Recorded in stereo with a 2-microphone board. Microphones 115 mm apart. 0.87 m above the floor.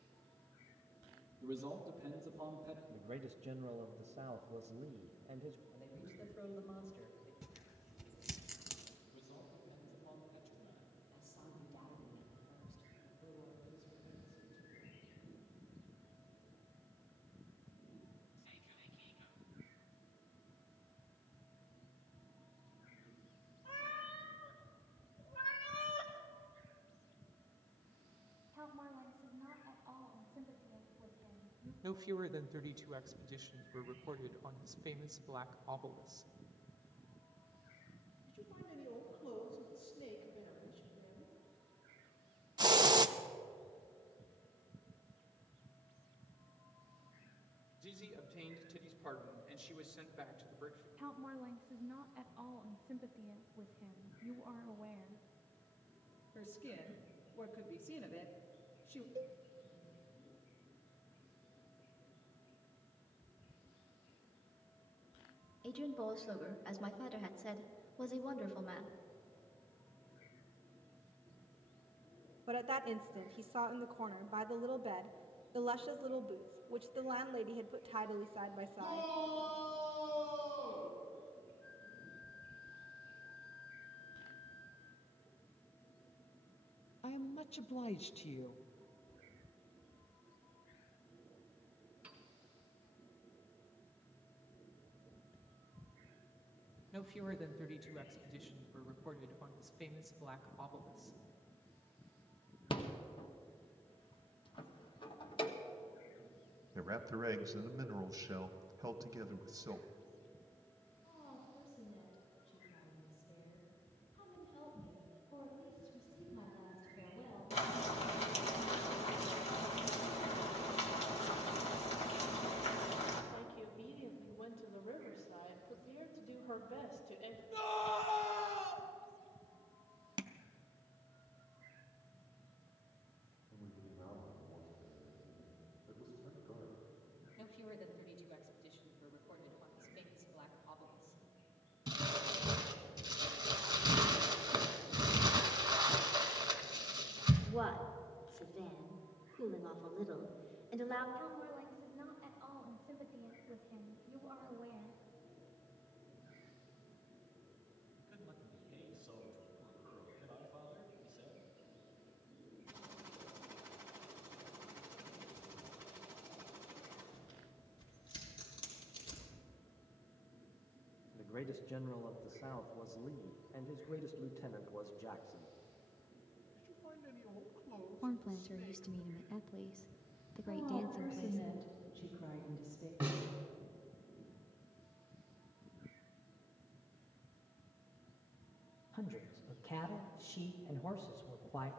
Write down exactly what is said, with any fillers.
The result depends upon pet. The greatest general of the South was Lee, and his... When they reached the throat of the monster... They... The result depends upon Petroman. I saw you diving at first. Though I was hesitant to break you. Count Marlanx is not at all in sympathy with him. No fewer than thirty-two expeditions were recorded on his famous black obelisk. Did you find any old clothes with the snake veneration there? Zizi obtained Titty's pardon, and she was sent back to the brickfield. Count Marlanx is not at all in sympathy with him. You are aware. Her skin, what could be seen of it, she... Adrian Borlsover, as my father had said, was a wonderful man. But at that instant he saw in the corner, by the little bed, Elisha's little boots, which the landlady had put tidily side by side. I am much obliged to you. No fewer than thirty-two expeditions were recorded on his famous black obelisk. They wrapped their eggs in a mineral shell held together with silk. Oh, Percinet, she cried in despair. Come and help me, or at least receive my last farewell. Psyche obediently went to the riverside, prepared to do her best to end. No! When we came out on the water that evening, it was quite dark. No fewer than thirty-two expeditions were recorded on his famous black obelisk. What? said Van, cooling off a little, and allowed... Count Marlanx is not at all in sympathy with him. You are aware. Couldn't let them behave so to a poor girl, could I, Father? He said. The greatest general of the South was Lee, and his greatest lieutenant was Jackson. Did you find any old clothes? Cornplanter used to meet him at Epley's, the great oh, dancing place. She cried in despair. Hundreds of cattle, sheep, and horses were quietly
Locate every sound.
1.4 s a man speaking: 30° right (ahead or behind), 1.6 m
2.9 s a man speaking: 60° right (ahead or behind), 0.7 m
5.7 s a man speaking: 30° left (ahead or behind), 5 m
7.4 s tearing paper: 5° right (ahead or behind), 1.4 m
9.1 s a man speaking: 80° left, 5.5 m
11.1 s a woman speaking: 55° left (ahead or behind), 6 m
13.2 s a woman speaking: 55° left (ahead or behind), 6 m
18.4 s whispering: 65° left (ahead or behind), 1.5 m
23.6 s a cat meowing: 50° left (ahead or behind), 1.5 m
28.5 s a woman speaking: 25° right (ahead or behind), 4.5 m
31.8 s a woman speaking: 35° right (ahead or behind), 0.5 m
38.3 s a man speaking: 55° left (ahead or behind), 4 m
42.6 s a hiss: 40° right (ahead or behind), 0.5 m
47.8 s a man speaking: 5° right (ahead or behind), 1.8 m
51.0 s a woman speaking: 10° right (ahead or behind), 0.6 m
56.4 s a woman speaking: 20° left (ahead or behind), 2 m
59.1 s a cowbell: 35° right (ahead or behind), 0.7 m
65.6 s a woman speaking: 5° left (ahead or behind), 1.4 m
72.5 s a woman speaking: 55° right (ahead or behind), 0.6 m
78.8 s a shout: 85° left, 7.5 m
81.6 s a flute: 5° left (ahead or behind), 2.5 m
87.0 s a woman speaking: 65° left (ahead or behind), 0.6 m
92.0 s a piano: 15° right (ahead or behind), 2.5 m
96.9 s a woman speaking: centre (ahead or behind), 0.9 m
102.7 s a rattle: 45° left (ahead or behind), 1.1 m
106.8 s a man speaking: 30° right (ahead or behind), 0.9 m
111.0 s a woman speaking: 70° left (ahead or behind), 7.5 m
117.5 s frying: 65° left (ahead or behind), 1.9 m
123.3 s a woman speaking: 80° left, 3 m
127.5 s a scream: 65° left (ahead or behind), 1.9 m
130.2 s tapping: 40° right (ahead or behind), 0.5 m
133.5 s a man speaking: 60° left (ahead or behind), 4 m
137.4 s a woman speaking: 55° left (ahead or behind), 2.5 m
141.9 s crumpling: 35° right (ahead or behind), 1.7 m
147.4 s a woman speaking: 5° left (ahead or behind), 3 m
151.2 s a woman speaking: 25° right (ahead or behind), 1.4 m
158.0 s a man speaking: 10° right (ahead or behind), 4 m
162.7 s typing on a keyboard: 15° right (ahead or behind), 5 m
167.1 s tearing paper: 45° left (ahead or behind), 4 m
171.1 s a man speaking: 25° left (ahead or behind), 0.9 m
176.6 s a man speaking: 20° left (ahead or behind), 1.8 m
178.0 s a woman speaking: 10° left (ahead or behind), 0.6 m
180.5 s a woman speaking: 30° left (ahead or behind), 2 m
183.0 s a snare drum: 15° right (ahead or behind), 3.5 m
188.9 s a man speaking: 25° left (ahead or behind), 0.9 m